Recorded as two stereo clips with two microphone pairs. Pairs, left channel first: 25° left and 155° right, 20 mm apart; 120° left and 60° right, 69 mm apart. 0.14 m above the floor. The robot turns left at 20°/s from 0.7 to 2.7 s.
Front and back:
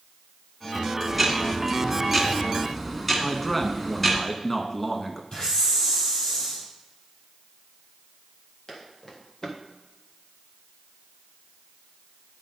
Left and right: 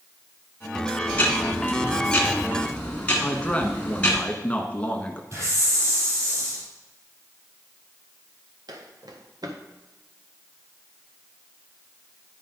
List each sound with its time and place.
1.1 s ticking: 125° left, 1.8 m; by 4.2 s 95° left, 1.8 m
3.2 s a man speaking: 85° left, 1.1 m
5.3 s a hiss: 20° right, 4 m
8.7 s footsteps: 45° right, 1.8 m